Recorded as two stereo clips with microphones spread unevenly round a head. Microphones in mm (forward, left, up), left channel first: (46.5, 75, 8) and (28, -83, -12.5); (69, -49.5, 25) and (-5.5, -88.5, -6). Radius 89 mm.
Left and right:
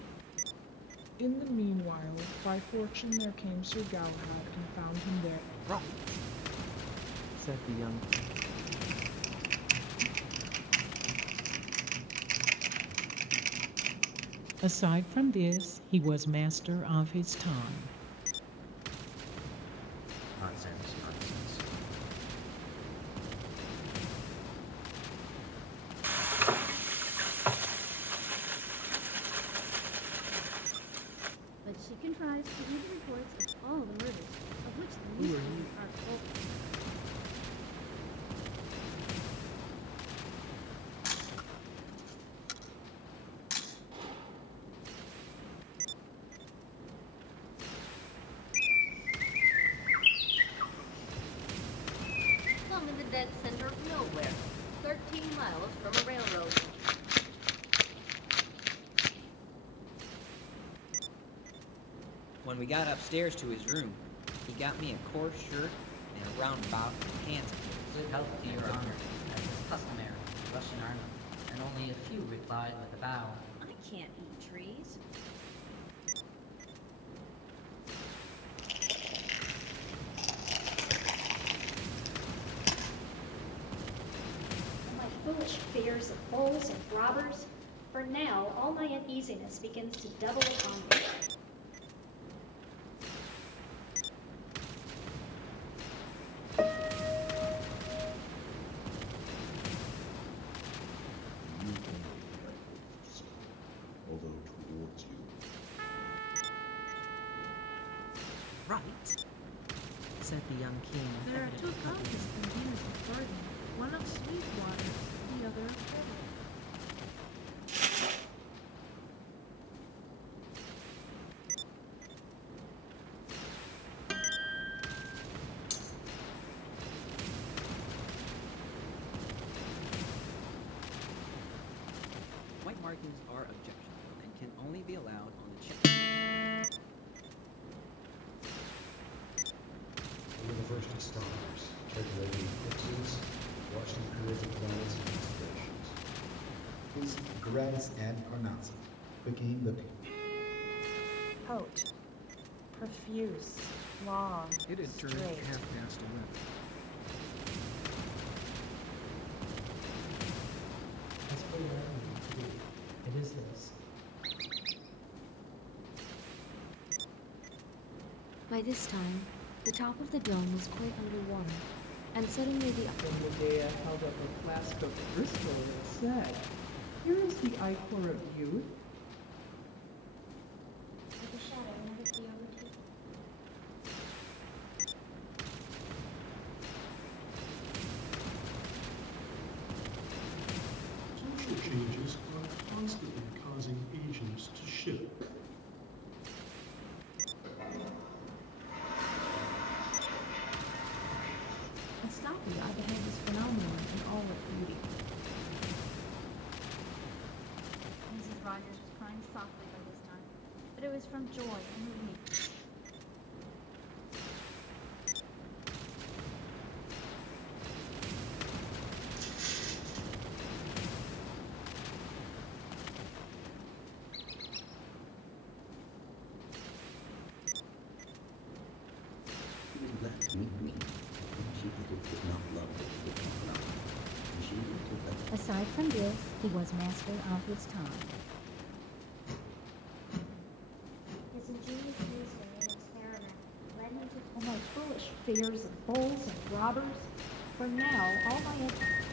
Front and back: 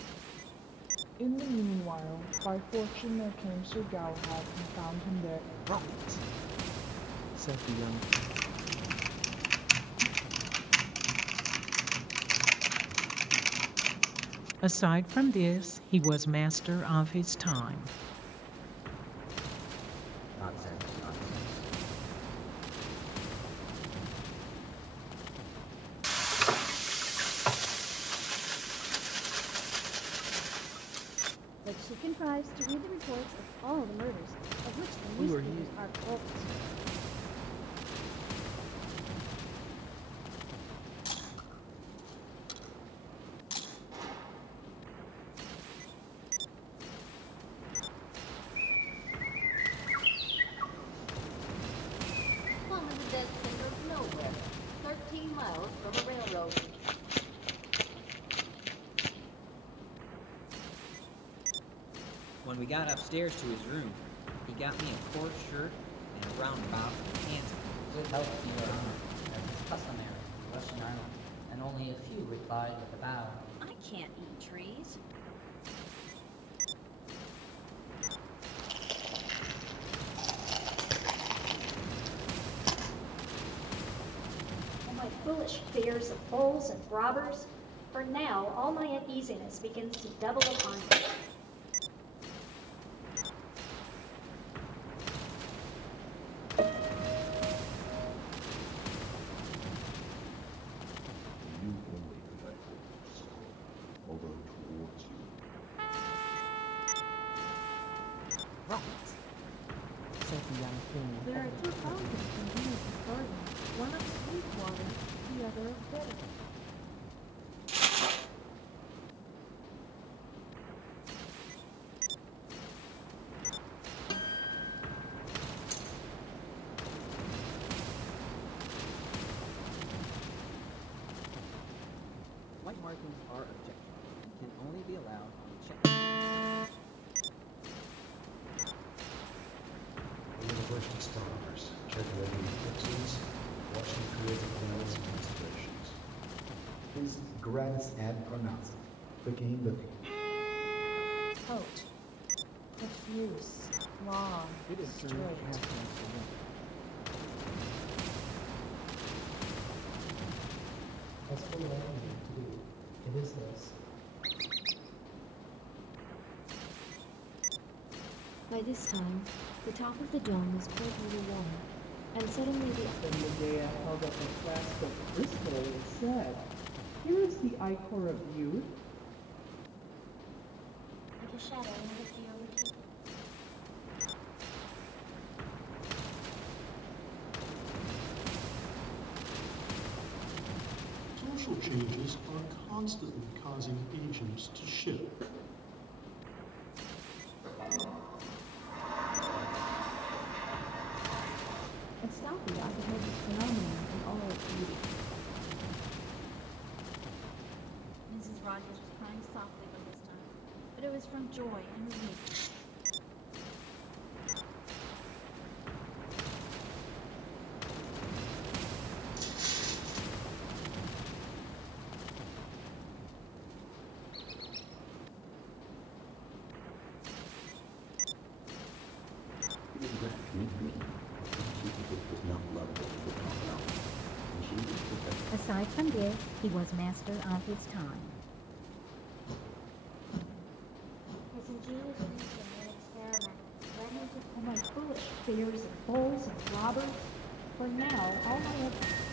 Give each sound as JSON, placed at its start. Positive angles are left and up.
{"t": 1.2, "sound": "a woman speaking", "azimuth_deg": 105, "distance_m": 1.2}
{"t": 5.5, "sound": "a woman speaking", "azimuth_deg": -175, "distance_m": 0.6}
{"t": 8.1, "sound": "typing on a keyboard", "azimuth_deg": -70, "distance_m": 0.6}
{"t": 14.6, "sound": "a woman speaking", "azimuth_deg": -45, "distance_m": 0.5}
{"t": 20.4, "sound": "a man speaking", "azimuth_deg": 100, "distance_m": 4.0}
{"t": 26.0, "sound": "frying", "azimuth_deg": -15, "distance_m": 0.7}
{"t": 31.6, "sound": "a woman speaking", "azimuth_deg": -105, "distance_m": 0.7}
{"t": 35.2, "sound": "a man speaking", "azimuth_deg": -105, "distance_m": 0.9}
{"t": 41.0, "sound": "a camera shutter", "azimuth_deg": 65, "distance_m": 7.5}
{"t": 43.9, "sound": "a gunshot", "azimuth_deg": -120, "distance_m": 1.2}
{"t": 48.6, "sound": "a bird", "azimuth_deg": 60, "distance_m": 1.5}
{"t": 52.7, "sound": "a woman speaking", "azimuth_deg": 60, "distance_m": 3.0}
{"t": 55.9, "sound": "crumpling", "azimuth_deg": 65, "distance_m": 0.9}
{"t": 62.5, "sound": "a man speaking", "azimuth_deg": 30, "distance_m": 1.5}
{"t": 67.9, "sound": "a man speaking", "azimuth_deg": 85, "distance_m": 6.0}
{"t": 73.6, "sound": "a woman speaking", "azimuth_deg": -150, "distance_m": 2.0}
{"t": 78.6, "sound": "crushing", "azimuth_deg": 135, "distance_m": 5.0}
{"t": 84.9, "sound": "a woman speaking", "azimuth_deg": 135, "distance_m": 5.0}
{"t": 89.9, "sound": "a crack", "azimuth_deg": 165, "distance_m": 6.0}
{"t": 96.6, "sound": "a piano", "azimuth_deg": 175, "distance_m": 0.9}
{"t": 101.4, "sound": "a man speaking", "azimuth_deg": 125, "distance_m": 2.5}
{"t": 105.8, "sound": "a trumpet", "azimuth_deg": -130, "distance_m": 0.5}
{"t": 108.5, "sound": "a woman speaking", "azimuth_deg": 100, "distance_m": 0.8}
{"t": 111.2, "sound": "a woman speaking", "azimuth_deg": 95, "distance_m": 1.8}
{"t": 117.7, "sound": "crumpling", "azimuth_deg": -145, "distance_m": 0.9}
{"t": 124.1, "sound": "a guitar", "azimuth_deg": -5, "distance_m": 1.7}
{"t": 125.7, "sound": "cutlery clinking", "azimuth_deg": 90, "distance_m": 5.0}
{"t": 132.6, "sound": "a man speaking", "azimuth_deg": 65, "distance_m": 0.8}
{"t": 135.8, "sound": "a guitar", "azimuth_deg": 125, "distance_m": 1.0}
{"t": 140.4, "sound": "a man speaking", "azimuth_deg": 155, "distance_m": 5.5}
{"t": 146.9, "sound": "a man speaking", "azimuth_deg": 110, "distance_m": 5.5}
{"t": 150.0, "sound": "a violin", "azimuth_deg": -65, "distance_m": 0.9}
{"t": 151.4, "sound": "a woman speaking", "azimuth_deg": 0, "distance_m": 2.0}
{"t": 154.7, "sound": "a man speaking", "azimuth_deg": 85, "distance_m": 0.7}
{"t": 161.3, "sound": "a man speaking", "azimuth_deg": 90, "distance_m": 7.5}
{"t": 164.2, "sound": "a squeak", "azimuth_deg": -95, "distance_m": 1.6}
{"t": 168.5, "sound": "a woman speaking", "azimuth_deg": 50, "distance_m": 1.1}
{"t": 173.0, "sound": "a woman speaking", "azimuth_deg": 85, "distance_m": 2.5}
{"t": 181.2, "sound": "a woman speaking", "azimuth_deg": -165, "distance_m": 9.5}
{"t": 191.2, "sound": "a man speaking", "azimuth_deg": -125, "distance_m": 5.5}
{"t": 195.2, "sound": "a snare drum", "azimuth_deg": -165, "distance_m": 5.5}
{"t": 197.4, "sound": "a toilet flushing", "azimuth_deg": 130, "distance_m": 3.5}
{"t": 202.0, "sound": "a woman speaking", "azimuth_deg": 95, "distance_m": 1.5}
{"t": 208.1, "sound": "a woman speaking", "azimuth_deg": 170, "distance_m": 2.5}
{"t": 212.3, "sound": "tape being pulled", "azimuth_deg": -140, "distance_m": 5.0}
{"t": 219.2, "sound": "an explosion", "azimuth_deg": -120, "distance_m": 2.5}
{"t": 224.1, "sound": "a squeak", "azimuth_deg": 30, "distance_m": 4.5}
{"t": 229.7, "sound": "a man speaking", "azimuth_deg": 125, "distance_m": 4.0}
{"t": 235.3, "sound": "a woman speaking", "azimuth_deg": -25, "distance_m": 0.6}
{"t": 239.3, "sound": "a whoosh", "azimuth_deg": 60, "distance_m": 5.0}
{"t": 241.3, "sound": "a woman speaking", "azimuth_deg": 140, "distance_m": 3.0}
{"t": 244.3, "sound": "a woman speaking", "azimuth_deg": 25, "distance_m": 2.0}
{"t": 247.8, "sound": "a microwave", "azimuth_deg": 85, "distance_m": 3.5}